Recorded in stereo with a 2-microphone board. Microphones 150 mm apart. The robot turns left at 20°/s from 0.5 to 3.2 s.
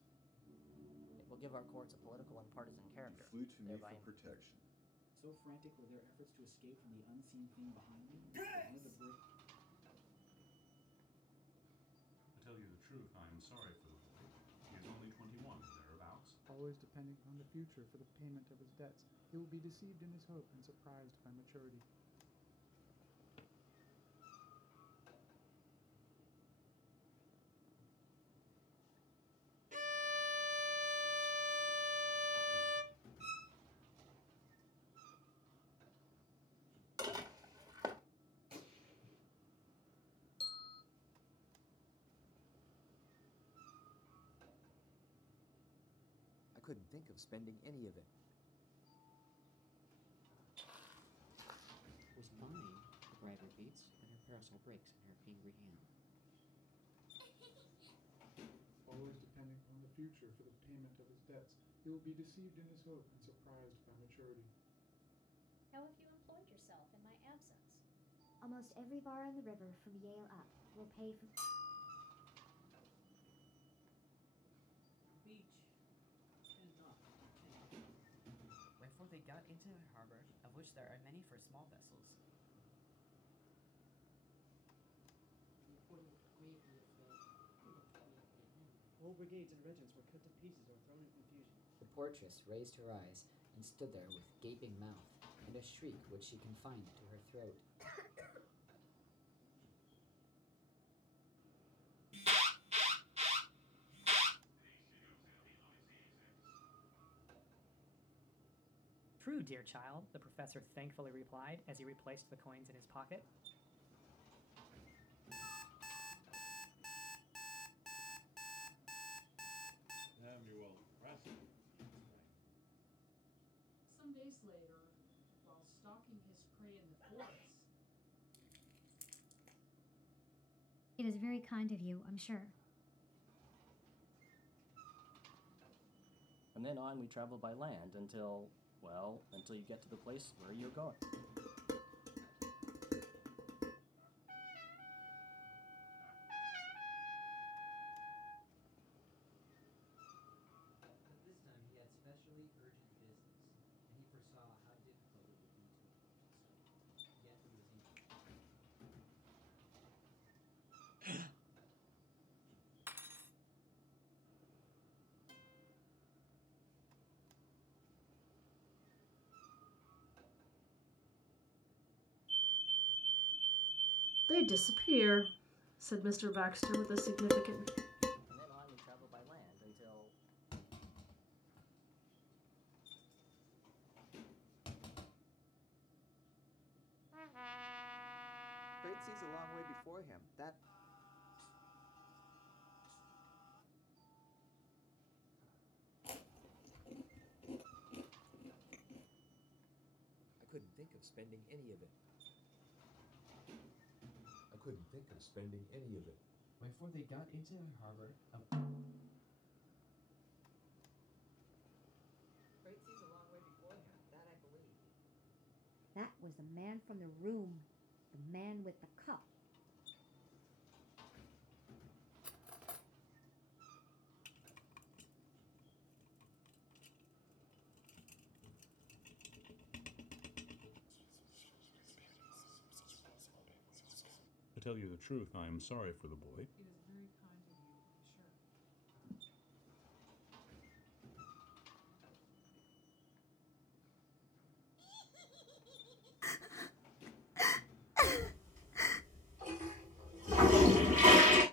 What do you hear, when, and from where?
1.2 s a man speaking: 45° left, 1.0 m; by 4.1 s straight ahead, 1.0 m
3.1 s a man speaking: 25° right (ahead or behind), 1.9 m; by 4.7 s 20° right (ahead or behind), 1.9 m
5.2 s a man speaking: 85° right, 3.5 m
8.1 s a shout: 75° right (ahead or behind), 3 m
12.4 s a man speaking: 35° right (ahead or behind), 4.5 m
16.5 s a man speaking: 25° right (ahead or behind), 0.9 m
23.4 s a drawer: 40° left (ahead or behind), 1.0 m
29.7 s a violin: 60° right (ahead or behind), 0.9 m
33.2 s a violin: 50° right (ahead or behind), 7 m
37.0 s dishes clattering: 25° right (ahead or behind), 1.7 m
38.5 s a gunshot: 40° right (ahead or behind), 7.5 m
40.4 s a bell: 40° left (ahead or behind), 0.7 m
46.5 s a man speaking: 25° left (ahead or behind), 0.6 m
50.6 s footsteps: 5° right (ahead or behind), 1.6 m; by 52.0 s 30° right (ahead or behind), 2 m
52.1 s a man speaking: 50° right (ahead or behind), 1.5 m
57.2 s a giggle: 30° right (ahead or behind), 1.6 m
58.9 s a man speaking: 65° right (ahead or behind), 4.5 m
65.7 s a woman speaking: 85° right, 2.5 m
68.4 s a woman speaking: 5° right (ahead or behind), 1.6 m
71.4 s a bell: 60° right (ahead or behind), 5 m
75.2 s a man speaking: 85° right, 2.5 m
78.8 s a man speaking: 10° right (ahead or behind), 1.7 m
85.6 s a woman speaking: 30° right (ahead or behind), 4.5 m
89.0 s a man speaking: 60° right (ahead or behind), 1.4 m
91.8 s a man speaking: 35° right (ahead or behind), 1.7 m
97.8 s a cough: 10° right (ahead or behind), 5.5 m
102.1 s an alarm: 45° right (ahead or behind), 3 m
104.6 s whispering: 25° right (ahead or behind), 6 m
109.2 s a man speaking: 15° right (ahead or behind), 1.2 m
115.3 s an alarm clock: centre (ahead or behind), 2 m
120.2 s a man speaking: 85° right, 2.5 m
123.9 s a woman speaking: 30° right (ahead or behind), 7.5 m
127.0 s a sneeze: 40° right (ahead or behind), 8.5 m
128.3 s crushing: 80° right, 1.9 m
131.0 s a woman speaking: 10° left (ahead or behind), 1.2 m
136.6 s a man speaking: 35° right (ahead or behind), 1.1 m
141.0 s dishes clattering: 25° right (ahead or behind), 2 m
144.0 s a trumpet: 75° right (ahead or behind), 3.5 m
146.0 s a trumpet: 50° right (ahead or behind), 7.5 m
151.1 s a man speaking: 30° right (ahead or behind), 7.5 m
158.0 s a finger snap: 10° right (ahead or behind), 2.5 m
161.0 s a gasp: 75° right (ahead or behind), 0.6 m
162.9 s cutlery clinking: 15° right (ahead or behind), 0.6 m
165.3 s a guitar: 30° right (ahead or behind), 3.5 m
172.3 s a fire alarm: 55° right (ahead or behind), 6 m
174.3 s a woman speaking: 15° right (ahead or behind), 2.5 m
176.6 s dishes clattering: 5° left (ahead or behind), 0.6 m
178.3 s a man speaking: 30° right (ahead or behind), 1.7 m
180.5 s a clunk: 30° left (ahead or behind), 3 m
187.1 s a trumpet: 5° right (ahead or behind), 0.7 m
188.8 s a woman speaking: 20° left (ahead or behind), 1.0 m
190.6 s singing: 30° left (ahead or behind), 4 m
196.0 s chewing: 40° left (ahead or behind), 3 m
200.4 s a man speaking: 70° right (ahead or behind), 1.1 m
204.5 s a man speaking: 25° right (ahead or behind), 1.7 m
206.6 s a man speaking: 30° left (ahead or behind), 3.5 m
208.5 s a snare drum: 25° right (ahead or behind), 1.5 m
212.6 s a woman speaking: 40° right (ahead or behind), 4 m
215.9 s a woman speaking: 80° right, 0.8 m
222.2 s cutlery clinking: 5° right (ahead or behind), 0.9 m
224.2 s a rattle: 60° left (ahead or behind), 0.8 m
230.9 s whispering: 55° left (ahead or behind), 1.1 m
234.6 s a man speaking: 55° left (ahead or behind), 0.6 m
236.6 s a woman speaking: 35° left (ahead or behind), 3 m
239.0 s a thud: 15° right (ahead or behind), 1.3 m
244.8 s laughter: 30° left (ahead or behind), 2 m
246.2 s crying: 20° left (ahead or behind), 0.6 m
248.0 s a toilet flushing: 60° right (ahead or behind), 7 m